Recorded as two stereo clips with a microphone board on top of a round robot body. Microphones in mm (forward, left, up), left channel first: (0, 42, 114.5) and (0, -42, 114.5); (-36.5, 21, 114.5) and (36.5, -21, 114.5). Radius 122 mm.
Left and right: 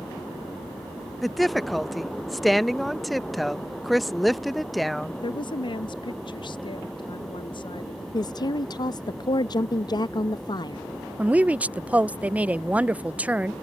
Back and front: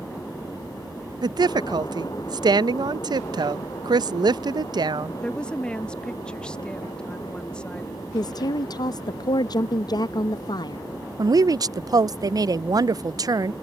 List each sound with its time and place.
1.2 s a woman speaking: straight ahead
5.2 s a woman speaking: 70° left
8.1 s a woman speaking: 120° left
11.2 s a woman speaking: 25° right